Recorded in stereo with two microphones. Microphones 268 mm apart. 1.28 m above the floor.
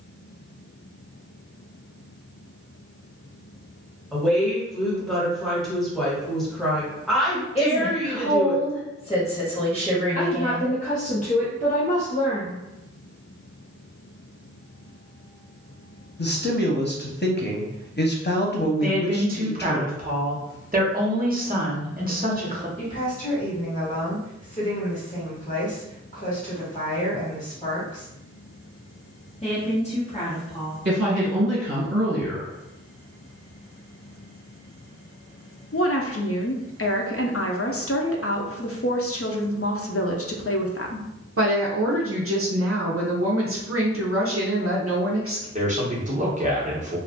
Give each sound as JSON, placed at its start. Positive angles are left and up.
{"t": 4.1, "sound": "a woman speaking", "side_deg": 0, "distance_m": 1.2}
{"t": 7.5, "sound": "a woman speaking", "side_deg": 25, "distance_m": 1.7}
{"t": 10.2, "sound": "a woman speaking", "side_deg": 30, "distance_m": 0.7}
{"t": 16.2, "sound": "a man speaking", "side_deg": 40, "distance_m": 0.7}
{"t": 18.8, "sound": "a woman speaking", "side_deg": -35, "distance_m": 0.9}
{"t": 22.8, "sound": "a woman speaking", "side_deg": 30, "distance_m": 1.6}
{"t": 29.4, "sound": "a woman speaking", "side_deg": 25, "distance_m": 1.2}
{"t": 30.9, "sound": "a woman speaking", "side_deg": -55, "distance_m": 1.3}
{"t": 35.7, "sound": "a woman speaking", "side_deg": 55, "distance_m": 0.5}
{"t": 41.4, "sound": "a woman speaking", "side_deg": -55, "distance_m": 0.6}
{"t": 45.5, "sound": "a man speaking", "side_deg": -30, "distance_m": 1.0}